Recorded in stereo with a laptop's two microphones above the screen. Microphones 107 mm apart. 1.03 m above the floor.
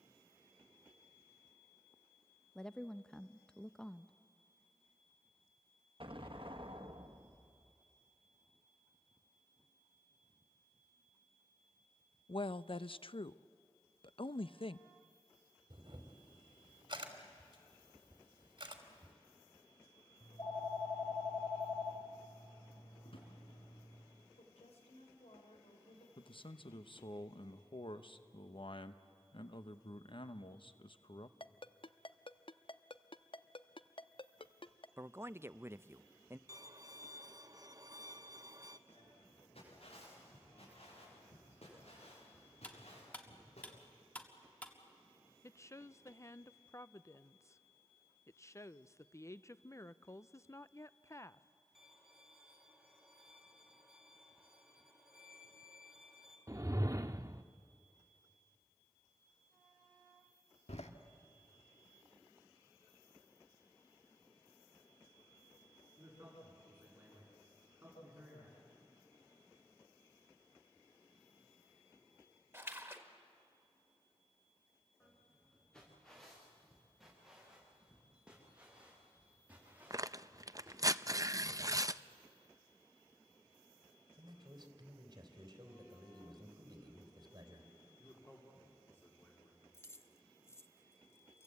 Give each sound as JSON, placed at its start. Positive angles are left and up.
{"t": 2.5, "sound": "a woman speaking", "side_deg": 5, "distance_m": 0.7}
{"t": 6.0, "sound": "an explosion", "side_deg": -55, "distance_m": 1.3}
{"t": 12.3, "sound": "a woman speaking", "side_deg": 55, "distance_m": 0.5}
{"t": 15.7, "sound": "a camera shutter", "side_deg": -50, "distance_m": 3.0}
{"t": 20.2, "sound": "a phone ringing", "side_deg": 40, "distance_m": 4.0}
{"t": 23.1, "sound": "a drawer", "side_deg": 60, "distance_m": 4.0}
{"t": 24.4, "sound": "a woman speaking", "side_deg": 75, "distance_m": 4.5}
{"t": 26.2, "sound": "a man speaking", "side_deg": 55, "distance_m": 0.9}
{"t": 31.4, "sound": "a ringtone", "side_deg": 50, "distance_m": 0.7}
{"t": 35.0, "sound": "a man speaking", "side_deg": -25, "distance_m": 0.6}
{"t": 36.5, "sound": "a violin", "side_deg": -35, "distance_m": 0.6}
{"t": 38.9, "sound": "footsteps", "side_deg": 65, "distance_m": 9.5}
{"t": 42.6, "sound": "cutlery clinking", "side_deg": 15, "distance_m": 1.4}
{"t": 45.4, "sound": "a woman speaking", "side_deg": 30, "distance_m": 0.5}
{"t": 51.8, "sound": "a violin", "side_deg": -5, "distance_m": 4.5}
{"t": 56.5, "sound": "a whoosh", "side_deg": -30, "distance_m": 0.6}
{"t": 60.7, "sound": "a door slam", "side_deg": 85, "distance_m": 1.5}
{"t": 66.0, "sound": "a man speaking", "side_deg": -20, "distance_m": 10.0}
{"t": 72.5, "sound": "a splash", "side_deg": -20, "distance_m": 1.5}
{"t": 75.0, "sound": "footsteps", "side_deg": 10, "distance_m": 9.5}
{"t": 79.9, "sound": "tearing paper", "side_deg": -35, "distance_m": 0.6}
{"t": 84.2, "sound": "a man speaking", "side_deg": -40, "distance_m": 4.5}
{"t": 88.0, "sound": "a man speaking", "side_deg": 25, "distance_m": 3.0}
{"t": 89.7, "sound": "keys jangling", "side_deg": 25, "distance_m": 0.6}